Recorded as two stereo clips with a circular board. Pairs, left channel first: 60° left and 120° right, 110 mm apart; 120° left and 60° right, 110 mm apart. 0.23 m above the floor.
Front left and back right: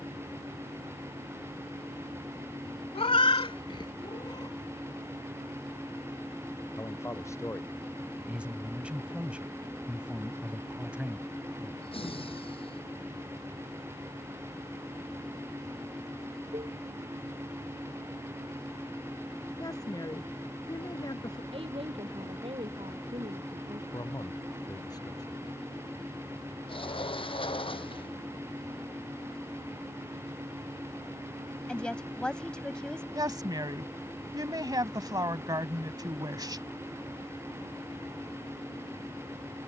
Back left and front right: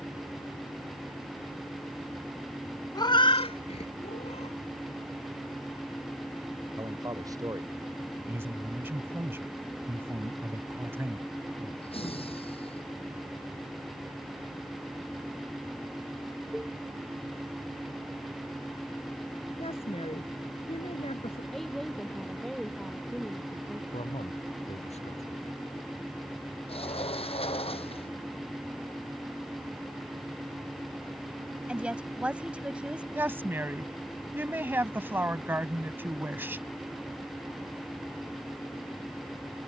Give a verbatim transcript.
Telling father's story. It is a large enclosure in the form of a quadrangle. Trust me, you may have the eight ways to have a very high feeling for a moment. They discussed it. And yet, was he to accuse? Yes, Mary. You may have the flower garden if you wish.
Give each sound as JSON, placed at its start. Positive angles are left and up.
{"t": 3.0, "sound": "a cat meowing", "azimuth_deg": 75}
{"t": 6.8, "sound": "a man speaking", "azimuth_deg": -5}
{"t": 8.3, "sound": "a man speaking", "azimuth_deg": -60}
{"t": 11.8, "sound": "laughter", "azimuth_deg": 95}
{"t": 16.5, "sound": "a cowbell", "azimuth_deg": -160}
{"t": 19.6, "sound": "a woman speaking", "azimuth_deg": 110}
{"t": 21.5, "sound": "a woman speaking", "azimuth_deg": -150}
{"t": 23.9, "sound": "a man speaking", "azimuth_deg": 115}
{"t": 26.7, "sound": "a sliding door", "azimuth_deg": 95}
{"t": 31.7, "sound": "a woman speaking", "azimuth_deg": -5}
{"t": 33.1, "sound": "a woman speaking", "azimuth_deg": -115}